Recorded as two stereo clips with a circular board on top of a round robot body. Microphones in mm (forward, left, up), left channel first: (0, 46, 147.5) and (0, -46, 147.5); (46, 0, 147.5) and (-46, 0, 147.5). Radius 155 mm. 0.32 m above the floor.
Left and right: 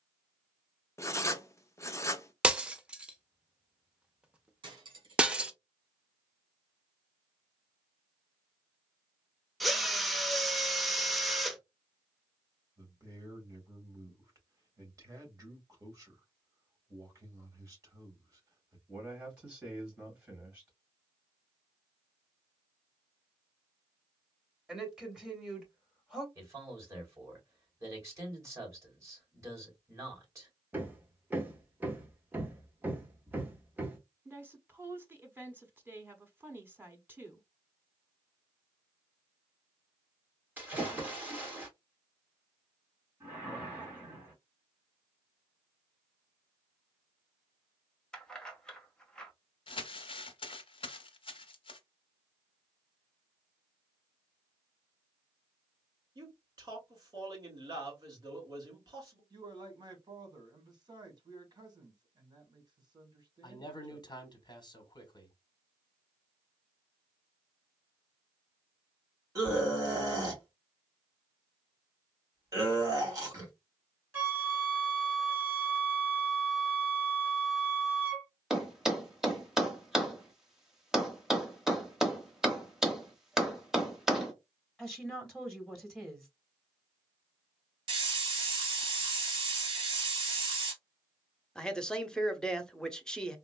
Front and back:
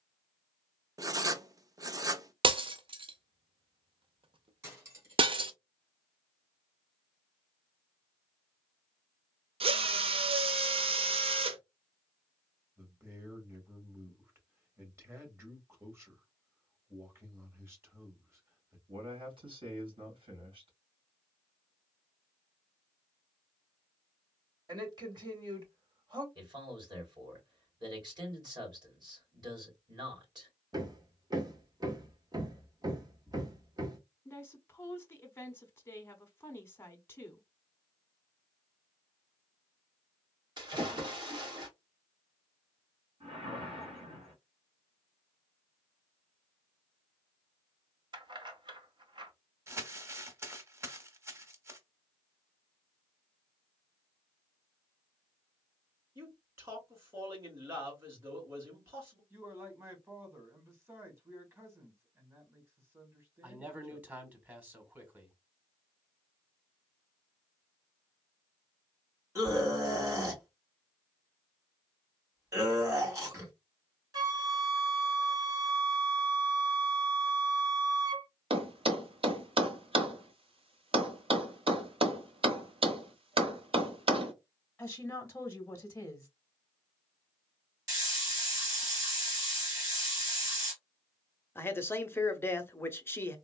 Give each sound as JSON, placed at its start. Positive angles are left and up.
{"t": 1.0, "sound": "writing", "azimuth_deg": 140, "distance_m": 0.7}
{"t": 2.4, "sound": "breaking glass", "azimuth_deg": -170, "distance_m": 0.7}
{"t": 4.6, "sound": "cutlery clinking", "azimuth_deg": -120, "distance_m": 1.8}
{"t": 9.6, "sound": "a drill", "azimuth_deg": 180, "distance_m": 0.6}
{"t": 12.8, "sound": "a man speaking", "azimuth_deg": -130, "distance_m": 1.7}
{"t": 18.9, "sound": "a man speaking", "azimuth_deg": -160, "distance_m": 2.5}
{"t": 24.7, "sound": "a woman speaking", "azimuth_deg": -170, "distance_m": 2.0}
{"t": 26.4, "sound": "a man speaking", "azimuth_deg": -145, "distance_m": 2.5}
{"t": 30.7, "sound": "hammering", "azimuth_deg": -155, "distance_m": 1.1}
{"t": 34.2, "sound": "a woman speaking", "azimuth_deg": -40, "distance_m": 1.1}
{"t": 40.6, "sound": "a splash", "azimuth_deg": -160, "distance_m": 2.0}
{"t": 43.2, "sound": "a whoosh", "azimuth_deg": -160, "distance_m": 3.0}
{"t": 48.1, "sound": "keys jangling", "azimuth_deg": 170, "distance_m": 1.0}
{"t": 49.7, "sound": "crumpling", "azimuth_deg": 115, "distance_m": 0.7}
{"t": 56.1, "sound": "a man speaking", "azimuth_deg": -130, "distance_m": 3.0}
{"t": 59.3, "sound": "a man speaking", "azimuth_deg": -120, "distance_m": 1.6}
{"t": 63.4, "sound": "a man speaking", "azimuth_deg": 115, "distance_m": 1.4}
{"t": 69.3, "sound": "a scream", "azimuth_deg": -130, "distance_m": 2.5}
{"t": 74.1, "sound": "a flute", "azimuth_deg": -150, "distance_m": 2.0}
{"t": 78.5, "sound": "a thud", "azimuth_deg": -175, "distance_m": 1.1}
{"t": 84.8, "sound": "a woman speaking", "azimuth_deg": 10, "distance_m": 1.3}
{"t": 87.9, "sound": "a hiss", "azimuth_deg": -125, "distance_m": 1.6}
{"t": 91.5, "sound": "a man speaking", "azimuth_deg": 20, "distance_m": 0.9}